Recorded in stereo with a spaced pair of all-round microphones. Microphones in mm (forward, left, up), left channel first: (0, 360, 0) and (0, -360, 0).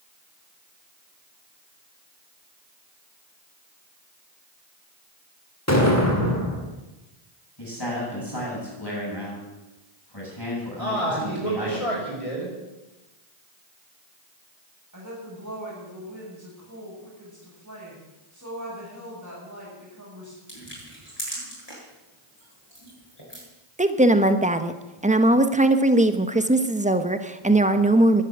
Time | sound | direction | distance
5.7 | an explosion | 20° left (ahead or behind) | 3 m
7.6 | a man speaking | 35° left (ahead or behind) | 9 m
10.8 | a man speaking | 50° left (ahead or behind) | 6.5 m
14.9 | a woman speaking | 25° right (ahead or behind) | 7 m
20.5 | crushing | 35° left (ahead or behind) | 8.5 m
23.8 | a woman speaking | 10° right (ahead or behind) | 1.1 m